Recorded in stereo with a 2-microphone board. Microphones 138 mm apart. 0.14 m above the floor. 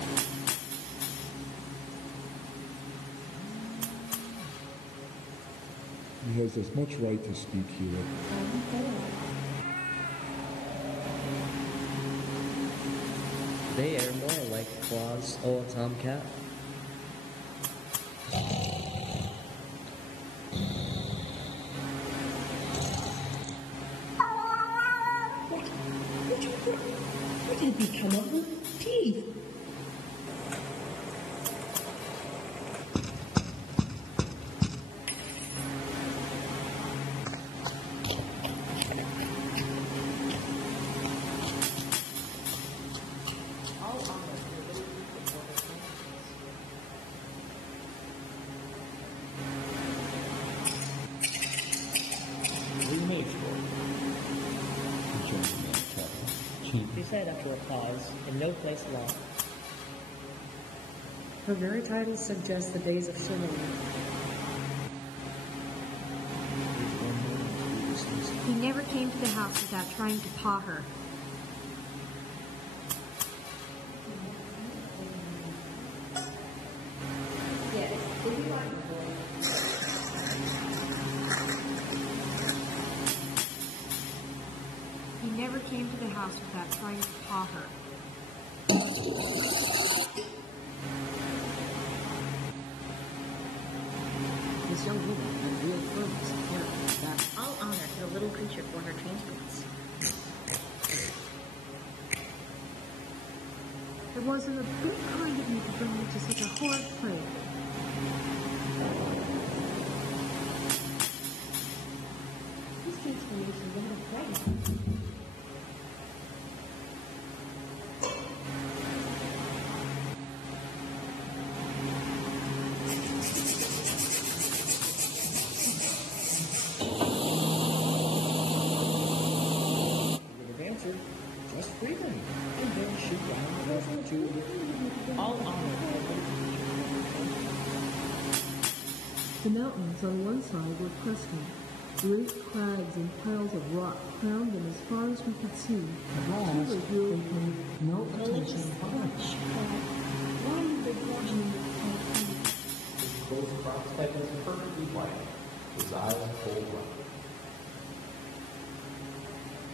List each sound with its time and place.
3.3 s a phone buzzing: 60° left (ahead or behind), 3.5 m
6.2 s a man speaking: 55° right (ahead or behind), 1.9 m
8.1 s a woman speaking: 50° right (ahead or behind), 9.5 m
9.5 s a cat meowing: 60° right (ahead or behind), 1.5 m
13.7 s a man speaking: centre (ahead or behind), 1.9 m
18.3 s snoring: 50° left (ahead or behind), 2 m
24.2 s a scream: 10° left (ahead or behind), 1.8 m
25.5 s a woman speaking: 65° left (ahead or behind), 3 m
30.3 s boiling: centre (ahead or behind), 3 m
33.0 s knocking: centre (ahead or behind), 1.0 m
35.1 s cutlery clinking: 15° right (ahead or behind), 1.5 m
37.3 s running footsteps: 20° right (ahead or behind), 1.7 m; by 44.8 s 30° right (ahead or behind), 5 m
43.8 s a woman speaking: 25° right (ahead or behind), 5.5 m
50.7 s scissors: 75° left (ahead or behind), 4.5 m
52.8 s a man speaking: 40° left (ahead or behind), 3 m
57.0 s a man speaking: 60° left (ahead or behind), 2.0 m
61.5 s a woman speaking: 15° right (ahead or behind), 2.5 m
66.8 s a man speaking: 30° left (ahead or behind), 2.5 m
68.5 s a woman speaking: 10° right (ahead or behind), 1.2 m
73.9 s a woman speaking: 55° left (ahead or behind), 8.5 m
76.2 s a bell: 25° left (ahead or behind), 0.7 m
77.7 s a woman speaking: 50° right (ahead or behind), 7 m
79.4 s tearing paper: 25° right (ahead or behind), 1.7 m
85.2 s a woman speaking: 10° left (ahead or behind), 1.7 m
88.7 s a toilet flushing: 40° right (ahead or behind), 1.1 m
90.2 s dishes clattering: 60° right (ahead or behind), 2 m
94.7 s a man speaking: 25° right (ahead or behind), 1.3 m
97.4 s a woman speaking: 5° right (ahead or behind), 2 m
100.0 s tape being pulled: 15° right (ahead or behind), 3 m
104.2 s a woman speaking: 20° right (ahead or behind), 1.3 m
106.3 s a clink: 60° left (ahead or behind), 2.5 m
108.8 s an explosion: 75° right (ahead or behind), 6 m
112.8 s a woman speaking: 65° left (ahead or behind), 3.5 m
114.5 s knocking: 65° left (ahead or behind), 6 m
118.0 s dishes clattering: 80° right, 5 m
122.9 s a zipper: 65° right (ahead or behind), 9.5 m
126.8 s a hair dryer: 45° right (ahead or behind), 0.7 m
130.3 s a man speaking: 60° left (ahead or behind), 2.5 m
133.6 s a woman speaking: 35° left (ahead or behind), 2.5 m
135.2 s a woman speaking: 10° left (ahead or behind), 3.5 m
139.4 s a woman speaking: 35° right (ahead or behind), 1.2 m
146.1 s a woman speaking: 35° left (ahead or behind), 4.5 m
148.1 s a woman speaking: 50° right (ahead or behind), 4 m
153.0 s a man speaking: 35° right (ahead or behind), 9 m